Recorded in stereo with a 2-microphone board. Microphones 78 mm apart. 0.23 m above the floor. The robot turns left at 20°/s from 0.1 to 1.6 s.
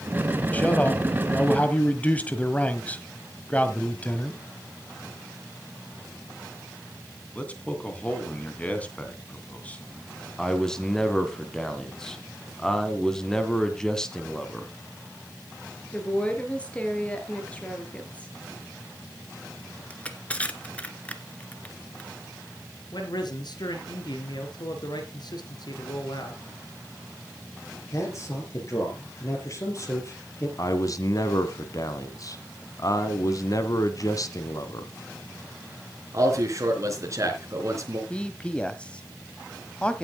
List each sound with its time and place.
0.5 s a man speaking: 20° left (ahead or behind), 1.5 m
7.3 s a man speaking: 20° left (ahead or behind), 2.5 m
10.4 s a man speaking: 5° left (ahead or behind), 1.9 m
15.9 s a woman speaking: 15° left (ahead or behind), 3.5 m
19.9 s crushing: 20° left (ahead or behind), 1.3 m
22.9 s a man speaking: 65° left (ahead or behind), 3 m
27.9 s a man speaking: 45° left (ahead or behind), 4.5 m
30.6 s a man speaking: 50° left (ahead or behind), 1.5 m
36.1 s a man speaking: 45° right (ahead or behind), 3.5 m
38.1 s a man speaking: 15° left (ahead or behind), 0.9 m